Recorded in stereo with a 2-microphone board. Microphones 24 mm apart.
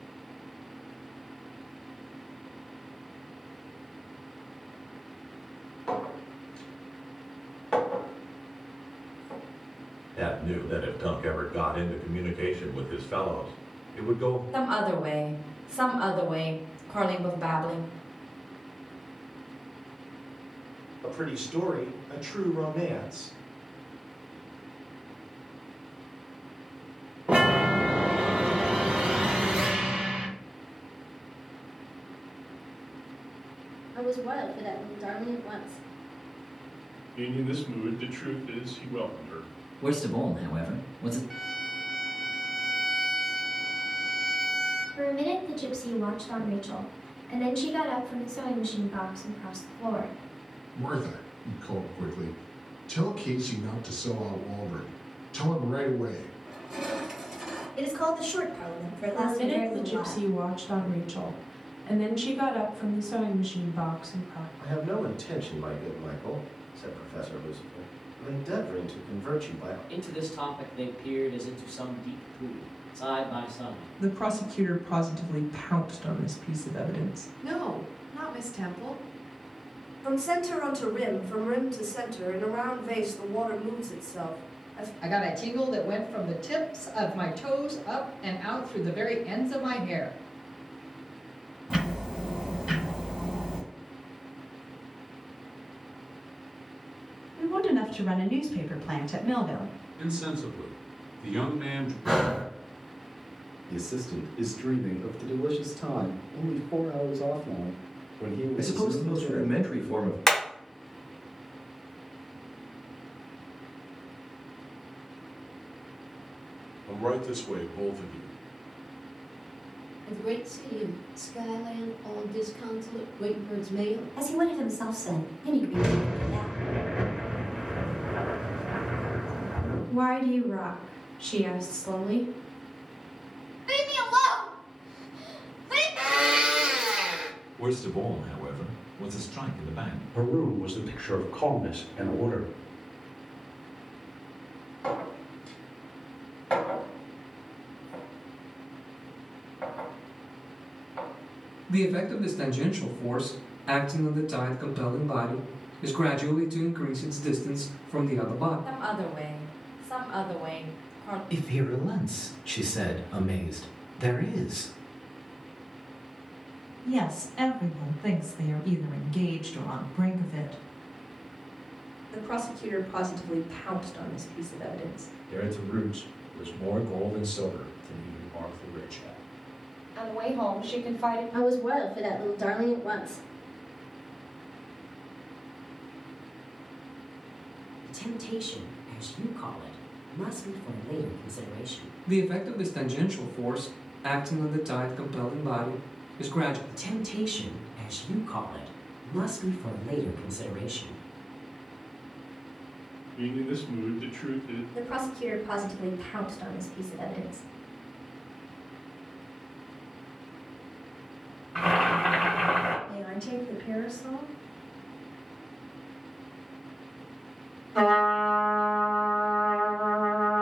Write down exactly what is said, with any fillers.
Pat knew that if Dunk ever got into communication with his fellows, it would go some other way, some other way, Carling was babbling. A pretty story, a true romance. I was wild for that little darling at once. Being in this mood, the truth is he welcomed her. Worst of all, however, was it... For a minute, the gypsy watched on Rachel, and then she got up from the sewing machine box and crossed the floor. Martha, he called quickly, tell Casey not to sell out Waldron. Tell him right away. It is called the short parliament, for it lasted very little while. For a minute, the gypsy watched on Rachel, and then she got up from the sewing machine box and crossed. I have no intention, my good Michael, said Professor Lucifer, of endeavoring to convert you by... Into this topic they peered as into some deep pool, side by side. The prosecutor positively pounced on this piece of evidence. No, not Miss Temple. From center onto rim, from rim to center, in a round vase the water moves itself. As I got a tingle that went from the tips of my toes up and out through the very ends of my hair. We weren't enough to run a newspaper plant at Millville. Insensibly, the young man... The assistant is dreaming of the delicious time, only four hours off now, when he was... I suppose the most rudimentary form of... Come right this way, both of you. A great city of skyland, all disconsolate, waiting for its mail. As he would have himself said, any could be waiting for that. Why do you rock? She asked slowly. Leave me alone! Leave me! Worst of all, however, was a strike in the bank. Her room was a picture of calmness and order. The effect of this tangential force, acting on the tight, compelling body, is gradually to increase its distance from the other body. Some other way. Some other way. Or if he relents, she said, amazed. There is. Yes, everyone thinks they are either engaged or on the brink of it. The prosecutor positively pounced on this piece of evidence. There at the roots was more gold and silver than even Martha Rich had. On the way home, she confided, I was wild for that little darling at once. The temptation, as you call it, must be for later consideration. The effect of this tangential force, acting on the tight, compelling body, is gradual. The temptation, as you call it, must be for later consideration. Being in this mood, the truth is... The prosecutor positively pounced on this piece of evidence. May I take the parasol?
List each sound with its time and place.
5.9 s a clink: 35° left (ahead or behind), 0.6 m
10.2 s a man speaking: 30° left (ahead or behind), 1.3 m
14.5 s a woman speaking: 35° right (ahead or behind), 1.0 m
21.0 s a man speaking: 30° right (ahead or behind), 0.9 m
27.3 s a chime: 55° right (ahead or behind), 1.0 m
33.9 s a woman speaking: 35° right (ahead or behind), 0.9 m
37.1 s a man speaking: 5° right (ahead or behind), 1.5 m
39.8 s a man speaking: 10° left (ahead or behind), 0.9 m
41.3 s a violin: 5° right (ahead or behind), 0.8 m
45.0 s a woman speaking: 35° left (ahead or behind), 1.7 m
50.8 s a man speaking: 20° left (ahead or behind), 0.8 m
56.5 s crushing: 25° right (ahead or behind), 1.5 m
57.8 s a woman speaking: 40° left (ahead or behind), 1.1 m
59.1 s a woman speaking: 5° right (ahead or behind), 1.1 m
64.6 s a man speaking: 15° left (ahead or behind), 1.5 m
69.9 s a man speaking: 40° left (ahead or behind), 1.2 m
74.0 s a woman speaking: 10° left (ahead or behind), 0.8 m
77.4 s a woman speaking: 15° right (ahead or behind), 0.9 m
80.0 s a woman speaking: 25° left (ahead or behind), 1.3 m
85.0 s a woman speaking: 25° left (ahead or behind), 0.9 m
91.7 s ticking: 20° right (ahead or behind), 1.3 m
97.4 s a woman speaking: 15° left (ahead or behind), 1.6 m
100.0 s a man speaking: 50° right (ahead or behind), 1.2 m
102.0 s breathing: centre (ahead or behind), 1.1 m
103.7 s a man speaking: 5° right (ahead or behind), 0.9 m
108.6 s a man speaking: 10° left (ahead or behind), 0.9 m
110.3 s hammering: 20° left (ahead or behind), 0.9 m
116.9 s a man speaking: 15° left (ahead or behind), 0.9 m
120.1 s a woman speaking: 5° left (ahead or behind), 1.1 m
124.2 s a woman speaking: centre (ahead or behind), 1.2 m
125.7 s a crack: 25° right (ahead or behind), 1.5 m
129.9 s a woman speaking: 40° left (ahead or behind), 1.0 m
133.7 s a shout: 30° right (ahead or behind), 1.7 m
136.0 s a blender: 50° right (ahead or behind), 0.6 m
137.6 s a man speaking: 15° left (ahead or behind), 0.8 m
140.1 s a man speaking: 45° left (ahead or behind), 1.0 m
144.8 s a clink: 55° left (ahead or behind), 1.3 m
151.7 s a man speaking: 35° right (ahead or behind), 1.7 m
158.7 s a woman speaking: 30° right (ahead or behind), 0.9 m
161.3 s a man speaking: 30° left (ahead or behind), 1.1 m
166.8 s a woman speaking: 20° left (ahead or behind), 0.8 m
172.1 s a woman speaking: 20° left (ahead or behind), 1.2 m
175.3 s a man speaking: 25° left (ahead or behind), 1.3 m
179.9 s a woman speaking: 10° left (ahead or behind), 1.3 m
181.3 s a woman speaking: 30° left (ahead or behind), 1.2 m
187.8 s a woman speaking: 20° right (ahead or behind), 0.9 m
192.1 s a man speaking: 25° right (ahead or behind), 0.8 m
196.7 s a woman speaking: 5° right (ahead or behind), 1.4 m
203.2 s a man speaking: 35° left (ahead or behind), 0.8 m
204.7 s a woman speaking: 25° left (ahead or behind), 1.4 m
211.6 s boiling: 15° left (ahead or behind), 1.3 m
212.9 s a woman speaking: 35° left (ahead or behind), 1.5 m
217.8 s a trumpet: 5° right (ahead or behind), 1.1 m